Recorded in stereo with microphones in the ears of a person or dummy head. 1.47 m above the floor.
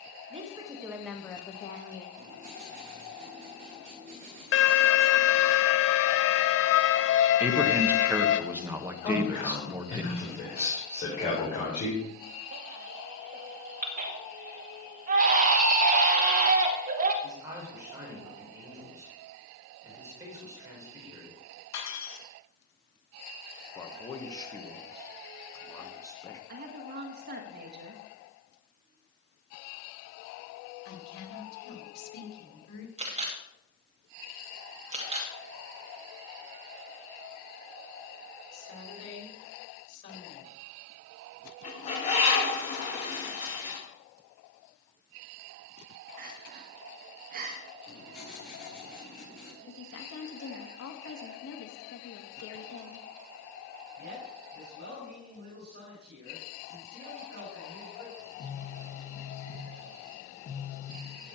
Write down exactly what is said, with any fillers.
This particular member of the family Abraham's character was not like David's, more dangerous, said Cavalcanti. His eyes were shining like an angel's, and his face was transfigured. For a boyish school, a lot of respect. I have the wrong start, Major. I cannot help speaking bird. Saturday, Sunday. As we sat down to dinner, all present noticed that he was very ill. Yet, this well-meaning little sonneteer sincerely felt that his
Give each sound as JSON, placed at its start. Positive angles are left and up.
{"t": 0.3, "sound": "a woman speaking", "side_deg": -30, "distance_m": 1.9}
{"t": 2.2, "sound": "writing", "side_deg": -40, "distance_m": 5.0}
{"t": 4.5, "sound": "an alarm", "side_deg": 65, "distance_m": 0.7}
{"t": 7.4, "sound": "a man speaking", "side_deg": -10, "distance_m": 1.1}
{"t": 9.0, "sound": "a man speaking", "side_deg": 45, "distance_m": 4.5}
{"t": 12.5, "sound": "a baby crying", "side_deg": -50, "distance_m": 1.1}
{"t": 17.2, "sound": "a man speaking", "side_deg": -10, "distance_m": 4.5}
{"t": 21.7, "sound": "cutlery clinking", "side_deg": 80, "distance_m": 4.0}
{"t": 23.8, "sound": "a man speaking", "side_deg": 20, "distance_m": 1.3}
{"t": 26.5, "sound": "a woman speaking", "side_deg": -55, "distance_m": 1.7}
{"t": 30.9, "sound": "a woman speaking", "side_deg": 65, "distance_m": 3.0}
{"t": 33.0, "sound": "a camera shutter", "side_deg": -30, "distance_m": 1.7}
{"t": 38.5, "sound": "a woman speaking", "side_deg": 65, "distance_m": 4.5}
{"t": 41.6, "sound": "a bird", "side_deg": 40, "distance_m": 3.5}
{"t": 46.2, "sound": "crying", "side_deg": -50, "distance_m": 1.5}
{"t": 47.9, "sound": "writing", "side_deg": 50, "distance_m": 5.0}
{"t": 49.6, "sound": "a woman speaking", "side_deg": 80, "distance_m": 2.0}
{"t": 54.0, "sound": "a man speaking", "side_deg": -55, "distance_m": 6.0}
{"t": 58.2, "sound": "a phone buzzing", "side_deg": 90, "distance_m": 3.0}